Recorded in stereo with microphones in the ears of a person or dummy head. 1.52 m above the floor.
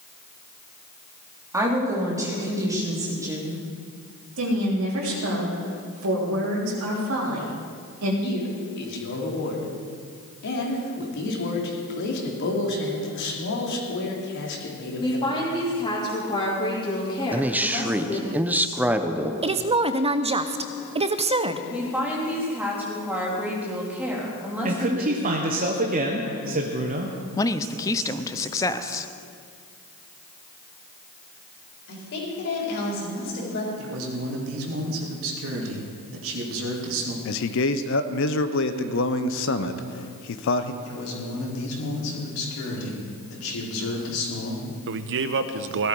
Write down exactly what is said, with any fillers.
I will go on two conditions, Jim. Damian never spoke, for words are folly, and here is your reward. And with these words, he placed in Bobo's hands a small square casket made of. We find these cats require a great deal of care. And they shriek, indescribable. It is more than unjust. It is absurd. We find these cats require a great deal of care, unless. And couldn't he find himself again? Said Bruno. Money is the keystone to success. I think that Aunt Allison must have left. It was in one of these moments of obscurity that she observed his smoke. As he gazed up miserably at the glowing summit, he thought he... It was in one of these moments of obscurity that she observed his small. So he gave up his glass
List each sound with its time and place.
1.5 s a woman speaking: 15° right (ahead or behind), 3 m
4.4 s a woman speaking: 75° right (ahead or behind), 3.5 m
8.2 s a man speaking: 65° left (ahead or behind), 3 m
15.0 s a woman speaking: 25° left (ahead or behind), 2.5 m
17.3 s a man speaking: 5° right (ahead or behind), 0.9 m
19.4 s a woman speaking: 30° right (ahead or behind), 0.5 m
21.7 s a woman speaking: 5° right (ahead or behind), 3 m
24.6 s a man speaking: 40° right (ahead or behind), 1.0 m
27.4 s a woman speaking: 20° left (ahead or behind), 0.6 m
31.9 s a woman speaking: 65° left (ahead or behind), 4 m
33.8 s a man speaking: 80° right, 2.5 m
37.2 s a man speaking: 65° left (ahead or behind), 0.7 m
40.8 s a man speaking: 90° left, 4.5 m
44.9 s a man speaking: 65° right (ahead or behind), 0.7 m